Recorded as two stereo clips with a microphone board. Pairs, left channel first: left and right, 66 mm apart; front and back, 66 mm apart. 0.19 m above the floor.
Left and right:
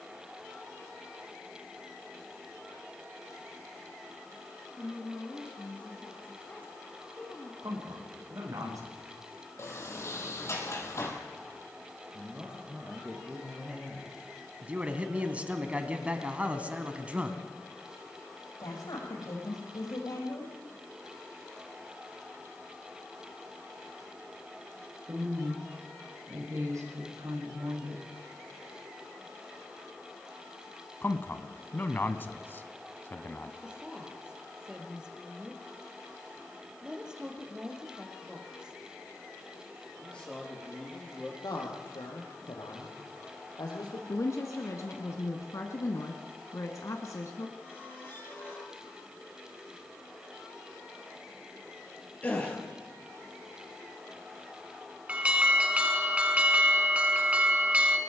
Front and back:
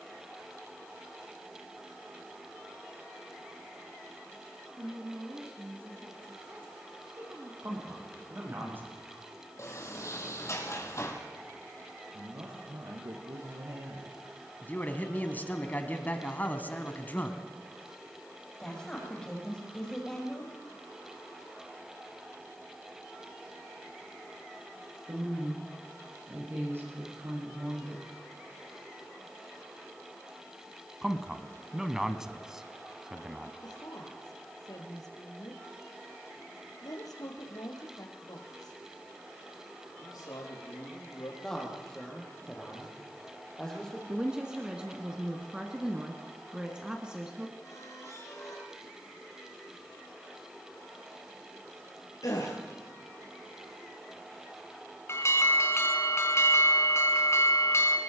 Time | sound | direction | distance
4.8 | a woman speaking | 140° left | 2 m
7.6 | a man speaking | 125° right | 7.5 m
9.6 | a sliding door | 40° left | 3 m
12.1 | a man speaking | 165° right | 4 m
14.6 | a man speaking | 40° right | 1.7 m
18.6 | a woman speaking | 75° left | 8 m
25.1 | a woman speaking | 125° right | 9.5 m
31.0 | a man speaking | 105° left | 1.2 m
33.6 | a woman speaking | 15° right | 4 m
40.0 | a man speaking | 15° left | 7.5 m
41.4 | a man speaking | 80° left | 4.5 m
44.1 | a woman speaking | 105° left | 1.6 m
47.6 | a squeak | 35° left | 4 m
52.2 | a gasp | 25° left | 4.5 m
55.1 | an alarm | 25° right | 1.7 m